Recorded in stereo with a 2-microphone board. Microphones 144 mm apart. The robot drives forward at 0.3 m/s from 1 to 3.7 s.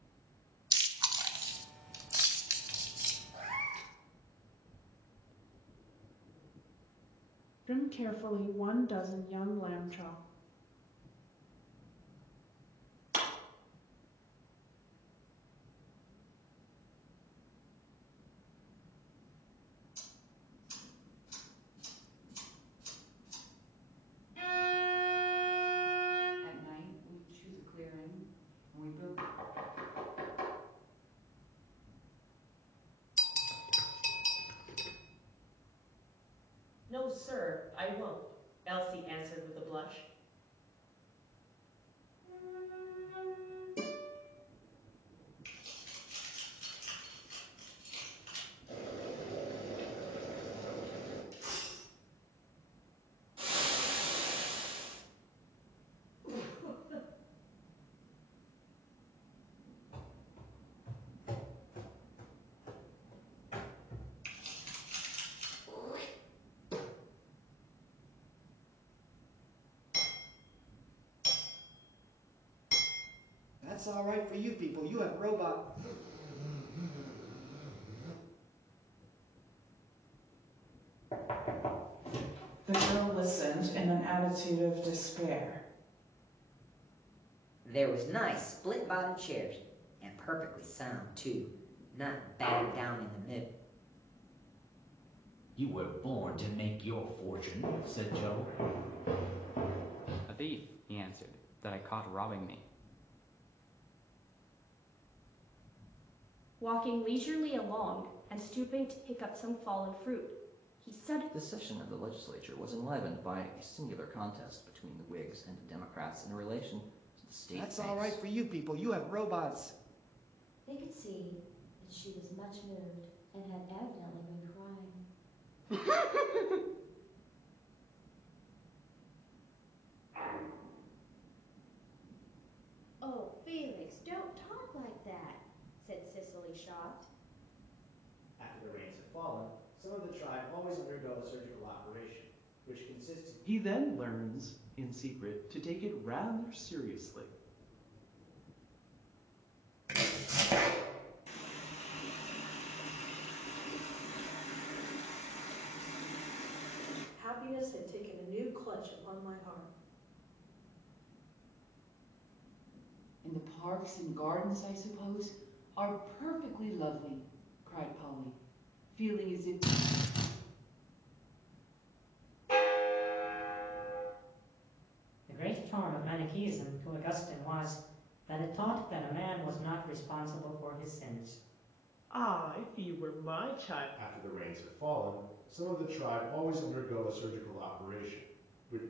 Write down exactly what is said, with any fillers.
Trim carefully one dozen young lamb chop. No, sir, I won't, Elsie answered with a blush. That's all right for you people. You have robot. The girl listened in an attitude of despair. There was nice split-bottom chairs, and perfectly sound too, not bagged down in the middle. You were born to make your fortune, said Joe. A thief, he answered, that I caught robbing me. Walking leisurely along and stooping to pick up some fallen fruit, he said, The session of the legislature was enlivened by a singular contest between the Whigs and the Democrats in relation to the state That's banks. All right for you people. You have robots. They could see that she was much moved and had evidently been crying. Oh, Felix, don't talk like that, said Cicely, shocked. After the rains had fallen, some of the tribe always undergo a surgical operation, which consists of... He then learns, in secret, to take it rather seriously. Happiness had taken a new clutch upon my heart. And the parks and gardens, I suppose, are perfectly lovely, cried Polly, feeling as if... The great charm of Manichaeism to Augustine was that it taught that a man was not responsible for his sins. Ah, if you were my child. After the rains had fallen, some of the tribe always undergo a surgical operation, which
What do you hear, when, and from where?
0.7 s chewing: 30° right (ahead or behind), 0.5 m; by 3.2 s 15° right (ahead or behind), 1.0 m
3.3 s a cat meowing: 50° right (ahead or behind), 0.6 m
7.7 s a woman speaking: 45° left (ahead or behind), 0.8 m
13.1 s a clap: 75° right (ahead or behind), 2.5 m
20.0 s ticking: 65° left (ahead or behind), 3.5 m
24.4 s a violin: 65° left (ahead or behind), 1.0 m
26.4 s a woman speaking: 60° right (ahead or behind), 2.5 m
29.2 s knocking: 85° left, 3.5 m
33.2 s a bell: 60° left (ahead or behind), 0.6 m
36.9 s a woman speaking: 10° right (ahead or behind), 2.0 m
42.2 s a flute: 75° left (ahead or behind), 4 m
43.8 s a guitar: 65° left (ahead or behind), 2.5 m
45.5 s keys jangling: 70° left (ahead or behind), 3 m
48.7 s boiling: 70° left (ahead or behind), 3.5 m
51.3 s a dropped coin: 50° right (ahead or behind), 2.5 m
53.4 s frying: 40° right (ahead or behind), 0.9 m
56.2 s a giggle: 70° left (ahead or behind), 2.5 m
59.9 s running footsteps: 60° left (ahead or behind), 2 m; by 64.1 s 45° left (ahead or behind), 2.0 m
64.2 s keys jangling: 55° right (ahead or behind), 2.5 m
65.7 s throat clearing: 35° left (ahead or behind), 1.3 m
69.9 s hammering: 75° left (ahead or behind), 3.5 m
73.6 s a man speaking: 60° right (ahead or behind), 1.0 m
75.6 s a zipper: 40° right (ahead or behind), 2.5 m
81.1 s knocking: 45° left (ahead or behind), 1.2 m
82.7 s a woman speaking: 30° right (ahead or behind), 1.7 m
87.7 s a man speaking: 5° left (ahead or behind), 1.3 m
92.4 s a clunk: 30° left (ahead or behind), 0.8 m
95.6 s a man speaking: 35° left (ahead or behind), 1.2 m
97.6 s footsteps: 70° left (ahead or behind), 3 m; by 100.2 s 65° left (ahead or behind), 2.5 m
100.3 s a man speaking: 15° left (ahead or behind), 0.5 m
106.6 s a woman speaking: 5° left (ahead or behind), 1.1 m
111.3 s a man speaking: 10° right (ahead or behind), 0.6 m
117.5 s a man speaking: 5° right (ahead or behind), 0.6 m
120.7 s a woman speaking: 40° left (ahead or behind), 1.9 m
125.7 s laughter: 5° right (ahead or behind), 0.6 m
130.2 s a clunk: 60° right (ahead or behind), 1.0 m
133.0 s a woman speaking: 55° left (ahead or behind), 1.1 m
138.4 s a man speaking: 70° left (ahead or behind), 3.5 m
143.5 s a woman speaking: 5° left (ahead or behind), 1.0 m
149.9 s chopping: 25° right (ahead or behind), 1.3 m
151.3 s a running tap: 50° left (ahead or behind), 0.6 m
157.2 s a woman speaking: 65° right (ahead or behind), 2 m
163.2 s a woman speaking: 45° left (ahead or behind), 1.2 m
169.6 s a drill: 30° left (ahead or behind), 0.5 m
172.5 s a bell: 65° left (ahead or behind), 3 m
175.3 s a man speaking: 55° left (ahead or behind), 1.6 m
182.1 s a woman speaking: 15° left (ahead or behind), 0.6 m
184.0 s a man speaking: 60° right (ahead or behind), 3 m